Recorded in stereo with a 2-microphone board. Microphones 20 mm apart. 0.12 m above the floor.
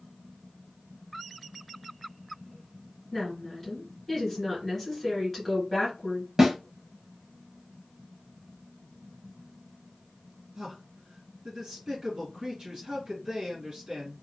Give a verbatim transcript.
Now, madam, it is not necessary to go backward. Ah, the despicable creatures, how could they understand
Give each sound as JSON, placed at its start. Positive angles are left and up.
{"t": 3.1, "sound": "a woman speaking", "side_deg": 5, "distance_m": 1.8}
{"t": 6.4, "sound": "a snare drum", "side_deg": -25, "distance_m": 1.0}
{"t": 10.6, "sound": "a man speaking", "side_deg": -30, "distance_m": 1.9}